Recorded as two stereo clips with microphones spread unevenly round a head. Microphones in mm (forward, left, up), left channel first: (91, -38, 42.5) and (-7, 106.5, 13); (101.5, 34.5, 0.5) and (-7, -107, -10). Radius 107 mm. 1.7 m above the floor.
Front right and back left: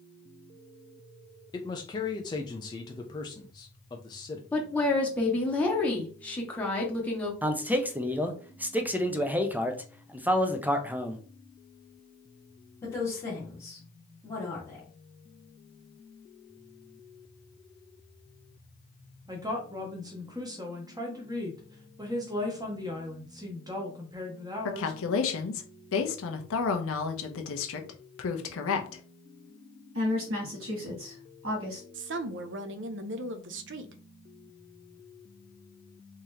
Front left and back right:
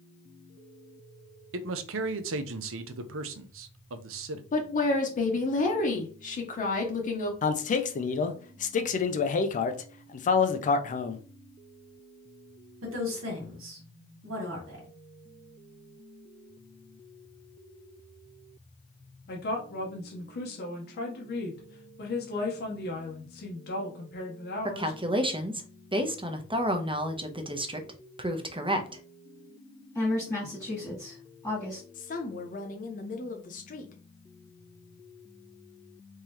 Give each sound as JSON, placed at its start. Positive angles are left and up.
{"t": 1.5, "sound": "a man speaking", "azimuth_deg": -125, "distance_m": 0.5}
{"t": 4.5, "sound": "a woman speaking", "azimuth_deg": 20, "distance_m": 0.9}
{"t": 7.4, "sound": "a man speaking", "azimuth_deg": 40, "distance_m": 0.6}
{"t": 12.8, "sound": "a woman speaking", "azimuth_deg": -135, "distance_m": 1.8}
{"t": 19.3, "sound": "a woman speaking", "azimuth_deg": 55, "distance_m": 1.0}
{"t": 24.6, "sound": "a woman speaking", "azimuth_deg": -65, "distance_m": 0.8}
{"t": 29.9, "sound": "a woman speaking", "azimuth_deg": 130, "distance_m": 2.5}
{"t": 31.9, "sound": "a woman speaking", "azimuth_deg": 110, "distance_m": 0.6}